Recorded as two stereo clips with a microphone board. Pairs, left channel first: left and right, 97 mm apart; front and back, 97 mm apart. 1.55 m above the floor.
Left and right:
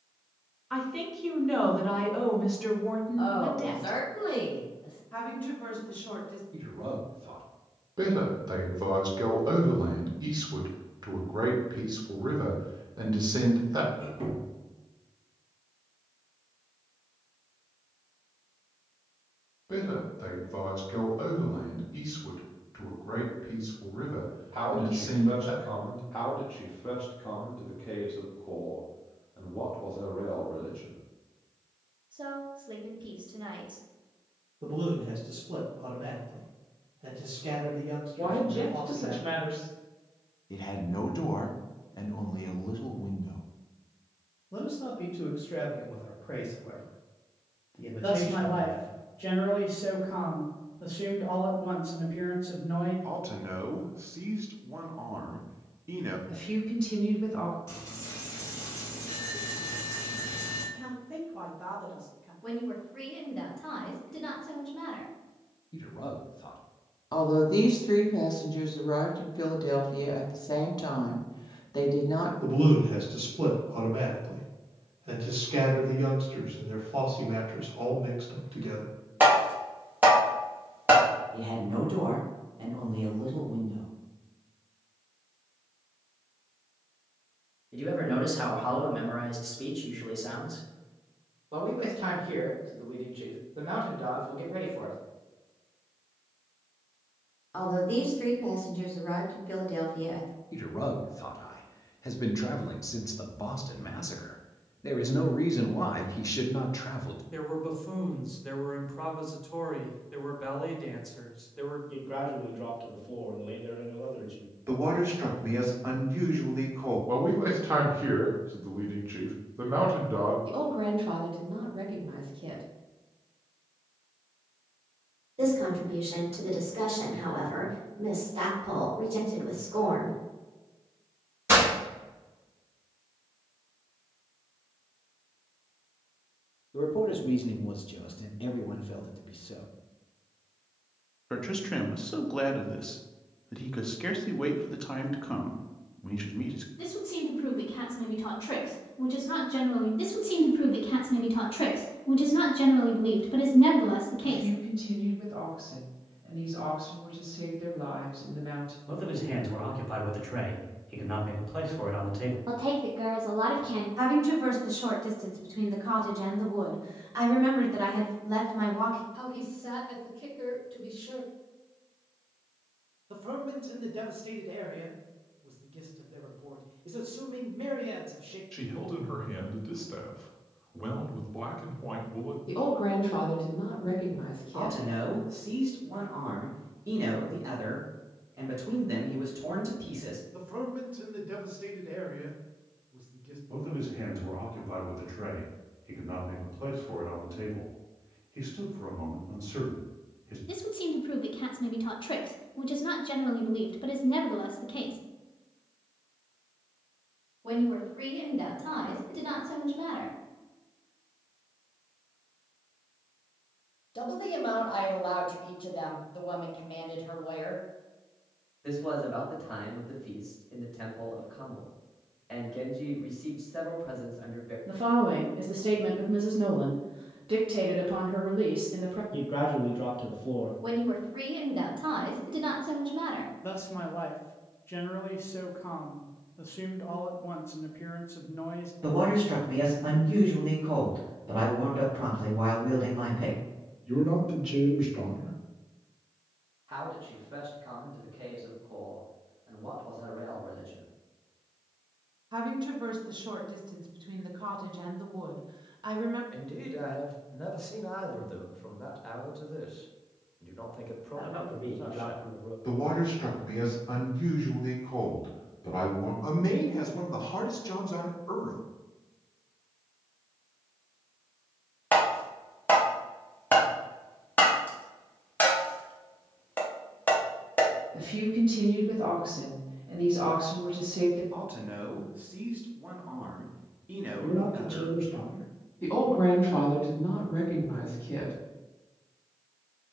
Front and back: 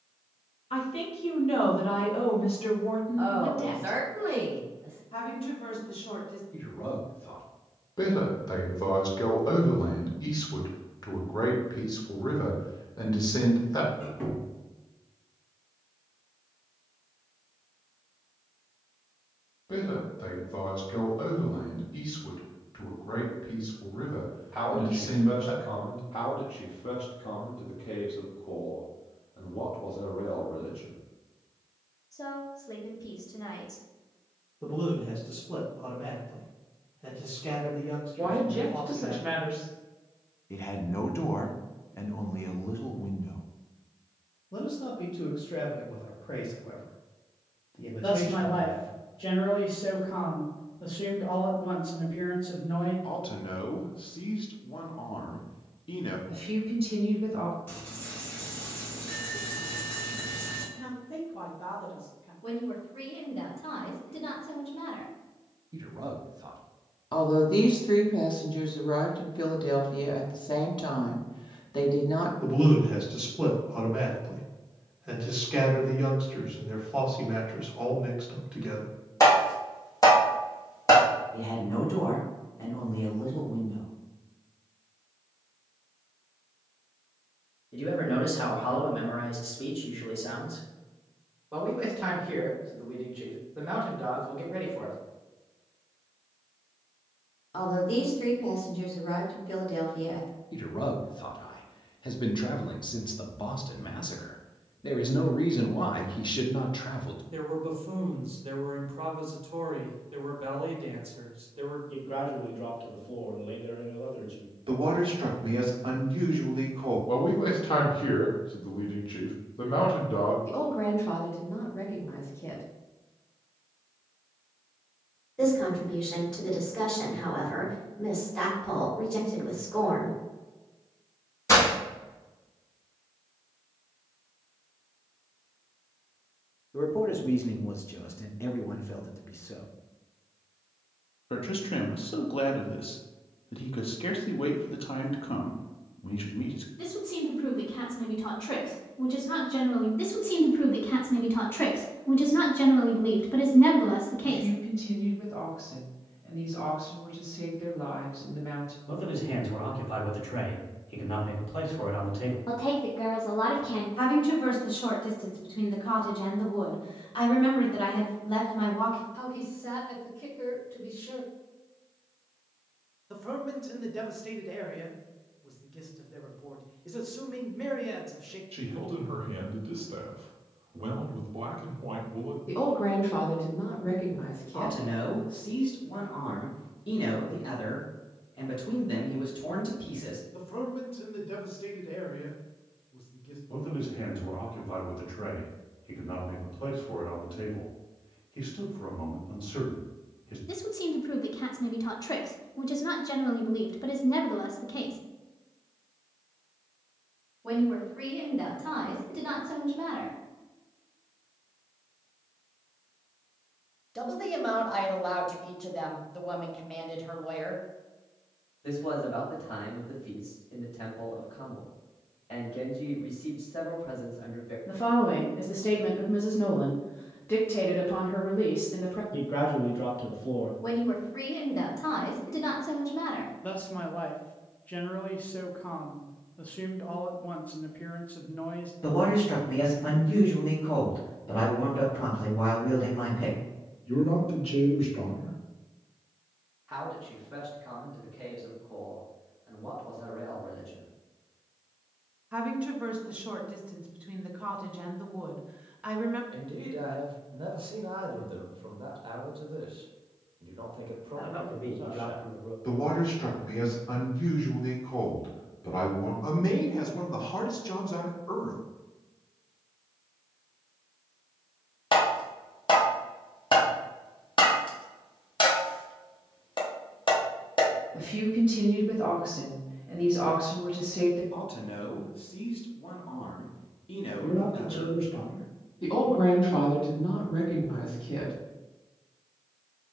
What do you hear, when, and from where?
0.7 s a woman speaking: straight ahead, 1.1 m
3.2 s a woman speaking: 120° left, 0.7 m
5.1 s a woman speaking: 15° left, 1.5 m
6.5 s a man speaking: 70° right, 1.1 m
8.0 s a man speaking: 45° right, 0.8 m
13.9 s a squeak: 70° right, 1.2 m
19.7 s a man speaking: 35° left, 1.5 m
24.5 s a man speaking: 90° right, 1.9 m
26.1 s a man speaking: 10° left, 0.7 m
32.1 s a woman speaking: 50° right, 0.7 m
34.6 s a man speaking: 75° right, 0.9 m
38.2 s a woman speaking: 105° right, 0.9 m
40.5 s a man speaking: 60° left, 0.5 m
44.5 s a man speaking: 30° left, 0.6 m
48.0 s a man speaking: 25° left, 1.7 m
53.0 s a man speaking: 25° right, 0.6 m
56.3 s a woman speaking: 175° left, 1.2 m
57.7 s a dropped coin: 55° left, 1.8 m
60.7 s a woman speaking: 10° right, 0.9 m
62.4 s a woman speaking: 5° left, 1.3 m
65.7 s a man speaking: 130° left, 0.6 m
67.1 s a woman speaking: 40° left, 0.5 m
72.4 s a man speaking: 100° right, 1.2 m
79.2 s tapping: 30° right, 1.0 m
81.3 s a man speaking: 55° right, 0.9 m
87.7 s a man speaking: straight ahead, 1.3 m
91.5 s a man speaking: 100° right, 1.4 m
97.5 s a woman speaking: 20° left, 1.0 m
100.5 s a man speaking: 35° left, 0.5 m
107.3 s a man speaking: straight behind, 0.8 m
111.9 s a man speaking: straight ahead, 1.5 m
114.7 s a man speaking: 155° right, 0.9 m
117.1 s a man speaking: 25° right, 0.6 m
120.5 s a woman speaking: 60° right, 0.7 m
125.4 s a woman speaking: 85° right, 1.7 m
131.5 s breaking glass: 40° right, 1.0 m
136.7 s a man speaking: 65° left, 0.6 m
141.3 s a man speaking: 5° left, 0.5 m
146.8 s a woman speaking: 35° left, 1.0 m
150.0 s a woman speaking: 70° left, 1.0 m
154.2 s a woman speaking: 55° right, 1.8 m
158.9 s a man speaking: 5° left, 1.3 m
162.5 s a woman speaking: 45° right, 0.5 m
164.0 s a woman speaking: 35° right, 1.2 m
169.1 s a woman speaking: 65° right, 1.6 m
173.1 s a man speaking: 90° right, 0.8 m
178.5 s a man speaking: 175° left, 0.8 m
182.5 s a woman speaking: 65° left, 0.7 m
184.5 s a man speaking: 30° right, 1.2 m
190.3 s a man speaking: 15° right, 0.9 m
193.5 s a man speaking: 35° right, 1.5 m
200.5 s a woman speaking: 55° left, 0.6 m
207.4 s a woman speaking: 100° right, 1.8 m
213.9 s a woman speaking: 85° left, 0.8 m
218.6 s a man speaking: 5° left, 1.9 m
224.7 s a woman speaking: 65° right, 0.5 m
229.1 s a man speaking: 50° left, 1.8 m
230.6 s a woman speaking: 55° right, 0.9 m
233.4 s a man speaking: 60° left, 0.5 m
238.8 s a man speaking: 40° right, 0.9 m
243.8 s a man speaking: 5° right, 1.8 m
246.7 s a man speaking: 85° right, 1.0 m
252.3 s a woman speaking: 105° right, 0.6 m
256.3 s a man speaking: 175° left, 0.8 m
261.1 s a man speaking: 40° right, 1.2 m
262.6 s a man speaking: 50° left, 1.6 m
266.2 s a man speaking: 45° left, 0.7 m
271.9 s tapping: 20° left, 0.7 m
277.9 s a woman speaking: 105° right, 0.8 m
281.3 s a man speaking: 15° right, 0.7 m
284.2 s a man speaking: 10° right, 1.8 m
285.8 s a woman speaking: 25° left, 0.9 m